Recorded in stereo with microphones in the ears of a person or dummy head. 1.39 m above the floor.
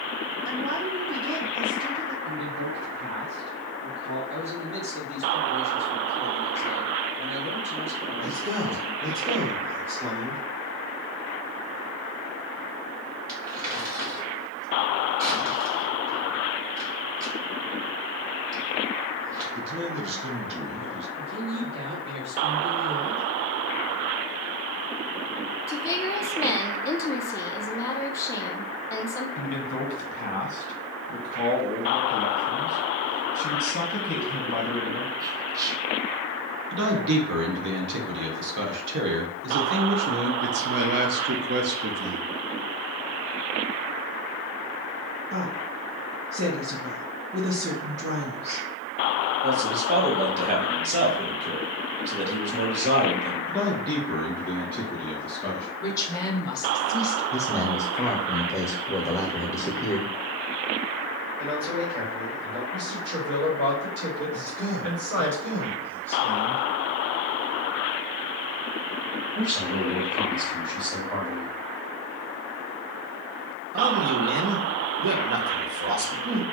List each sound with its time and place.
0.5 s a woman speaking: 30° right (ahead or behind), 1.0 m
2.2 s a man speaking: 75° right (ahead or behind), 1.0 m
4.3 s a man speaking: 35° right (ahead or behind), 0.9 m
8.2 s a man speaking: 15° right (ahead or behind), 0.7 m
13.3 s crumpling: 20° right (ahead or behind), 1.1 m
19.5 s a man speaking: 25° right (ahead or behind), 0.7 m
21.2 s a man speaking: 30° right (ahead or behind), 0.9 m
25.7 s a woman speaking: 20° left (ahead or behind), 0.6 m
29.4 s a man speaking: 45° left (ahead or behind), 1.4 m
35.2 s whispering: 15° right (ahead or behind), 0.6 m
36.7 s a man speaking: 55° right (ahead or behind), 1.0 m
40.4 s a man speaking: 55° right (ahead or behind), 0.5 m
45.3 s a woman speaking: 35° right (ahead or behind), 0.8 m
49.4 s a man speaking: 30° right (ahead or behind), 0.9 m
53.5 s a man speaking: centre (ahead or behind), 1.5 m
55.8 s a woman speaking: 25° left (ahead or behind), 1.2 m
57.3 s a man speaking: 10° left (ahead or behind), 0.6 m
61.4 s a man speaking: 35° right (ahead or behind), 2.0 m
62.7 s a woman speaking: 60° right (ahead or behind), 1.5 m
64.3 s a man speaking: 15° left (ahead or behind), 1.4 m
69.3 s a man speaking: 20° right (ahead or behind), 1.6 m
73.7 s a man speaking: 55° right (ahead or behind), 0.7 m